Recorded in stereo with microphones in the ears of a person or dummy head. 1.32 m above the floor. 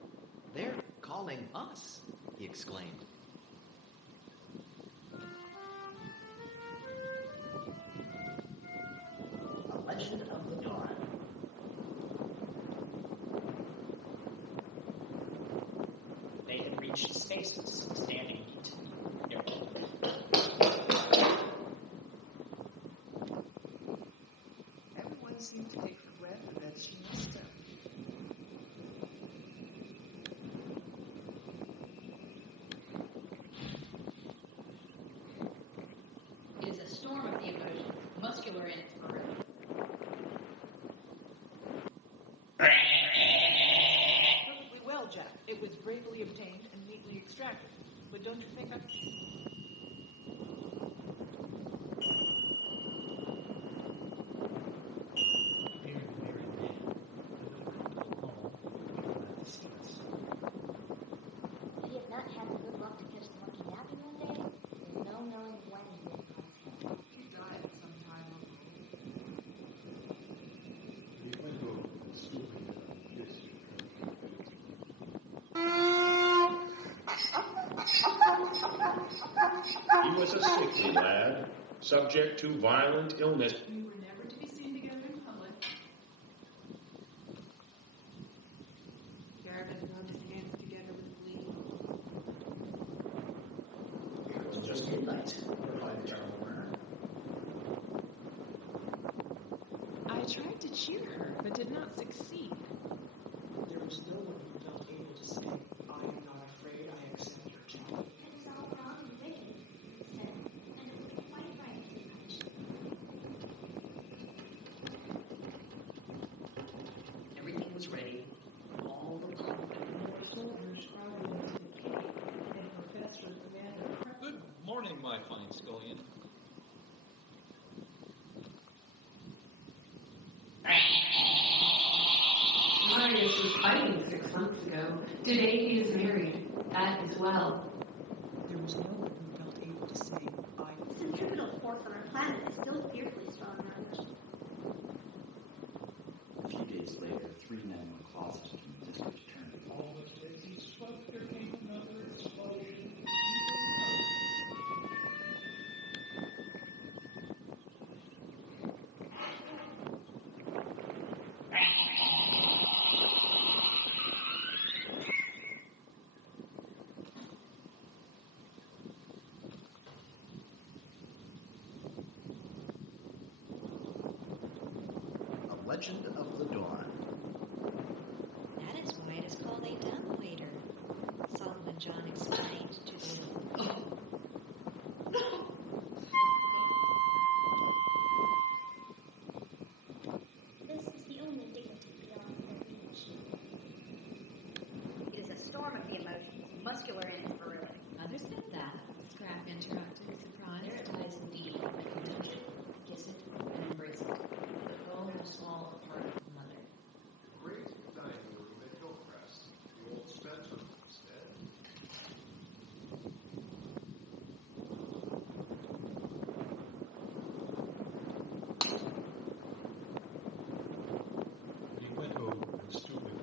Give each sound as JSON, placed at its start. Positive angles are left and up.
{"t": 0.5, "sound": "a man speaking", "side_deg": 5, "distance_m": 0.6}
{"t": 5.1, "sound": "a flute", "side_deg": 75, "distance_m": 1.8}
{"t": 9.7, "sound": "a man speaking", "side_deg": 55, "distance_m": 2.0}
{"t": 16.5, "sound": "a man speaking", "side_deg": 35, "distance_m": 1.3}
{"t": 19.5, "sound": "running footsteps", "side_deg": 35, "distance_m": 1.8}
{"t": 24.9, "sound": "a woman speaking", "side_deg": 65, "distance_m": 0.9}
{"t": 27.0, "sound": "a thud", "side_deg": 25, "distance_m": 0.7}
{"t": 33.5, "sound": "a thud", "side_deg": 25, "distance_m": 0.7}
{"t": 36.6, "sound": "a woman speaking", "side_deg": 65, "distance_m": 3.0}
{"t": 42.6, "sound": "a scream", "side_deg": 60, "distance_m": 1.1}
{"t": 44.5, "sound": "a woman speaking", "side_deg": 30, "distance_m": 0.6}
{"t": 48.9, "sound": "a chime", "side_deg": 80, "distance_m": 4.0}
{"t": 55.7, "sound": "a man speaking", "side_deg": 45, "distance_m": 1.6}
{"t": 61.8, "sound": "a woman speaking", "side_deg": 25, "distance_m": 1.4}
{"t": 67.1, "sound": "a woman speaking", "side_deg": 85, "distance_m": 1.7}
{"t": 71.2, "sound": "a man speaking", "side_deg": 30, "distance_m": 2.5}
{"t": 75.5, "sound": "a shout", "side_deg": -15, "distance_m": 0.6}
{"t": 80.0, "sound": "a man speaking", "side_deg": -60, "distance_m": 0.8}
{"t": 83.6, "sound": "a woman speaking", "side_deg": 55, "distance_m": 3.0}
{"t": 85.6, "sound": "a snare drum", "side_deg": 80, "distance_m": 4.0}
{"t": 89.4, "sound": "a woman speaking", "side_deg": 65, "distance_m": 1.4}
{"t": 94.3, "sound": "a man speaking", "side_deg": 70, "distance_m": 4.0}
{"t": 100.1, "sound": "a woman speaking", "side_deg": 65, "distance_m": 0.5}
{"t": 103.7, "sound": "a woman speaking", "side_deg": 75, "distance_m": 3.0}
{"t": 108.2, "sound": "a woman speaking", "side_deg": 35, "distance_m": 3.5}
{"t": 113.2, "sound": "a rattle", "side_deg": -45, "distance_m": 0.8}
{"t": 117.3, "sound": "a man speaking", "side_deg": 45, "distance_m": 2.0}
{"t": 120.0, "sound": "a woman speaking", "side_deg": 50, "distance_m": 1.3}
{"t": 124.2, "sound": "a man speaking", "side_deg": 30, "distance_m": 0.8}
{"t": 130.6, "sound": "a scream", "side_deg": 65, "distance_m": 2.0}
{"t": 132.8, "sound": "a woman speaking", "side_deg": 85, "distance_m": 3.0}
{"t": 138.5, "sound": "a woman speaking", "side_deg": -60, "distance_m": 1.0}
{"t": 140.9, "sound": "a woman speaking", "side_deg": 65, "distance_m": 2.0}
{"t": 146.4, "sound": "a man speaking", "side_deg": 35, "distance_m": 1.9}
{"t": 149.7, "sound": "a man speaking", "side_deg": 35, "distance_m": 1.4}
{"t": 153.1, "sound": "a trumpet", "side_deg": 60, "distance_m": 4.0}
{"t": 154.5, "sound": "a flute", "side_deg": 65, "distance_m": 2.0}
{"t": 159.1, "sound": "a squeak", "side_deg": 60, "distance_m": 1.4}
{"t": 161.5, "sound": "a scream", "side_deg": 5, "distance_m": 1.3}
{"t": 167.2, "sound": "a snare drum", "side_deg": 25, "distance_m": 2.0}
{"t": 169.9, "sound": "a cupboard door", "side_deg": 65, "distance_m": 2.0}
{"t": 175.5, "sound": "a man speaking", "side_deg": 80, "distance_m": 0.7}
{"t": 178.6, "sound": "a woman speaking", "side_deg": -35, "distance_m": 0.8}
{"t": 182.3, "sound": "crying", "side_deg": 80, "distance_m": 1.5}
{"t": 186.1, "sound": "a flute", "side_deg": 60, "distance_m": 3.5}
{"t": 190.6, "sound": "a woman speaking", "side_deg": -35, "distance_m": 0.9}
{"t": 195.1, "sound": "a woman speaking", "side_deg": 10, "distance_m": 1.1}
{"t": 198.0, "sound": "a woman speaking", "side_deg": 40, "distance_m": 1.3}
{"t": 200.6, "sound": "a woman speaking", "side_deg": 45, "distance_m": 1.8}
{"t": 207.3, "sound": "a man speaking", "side_deg": 80, "distance_m": 4.0}
{"t": 211.6, "sound": "a crack", "side_deg": 80, "distance_m": 2.5}
{"t": 218.6, "sound": "breaking glass", "side_deg": 20, "distance_m": 0.8}
{"t": 221.7, "sound": "a man speaking", "side_deg": 25, "distance_m": 0.9}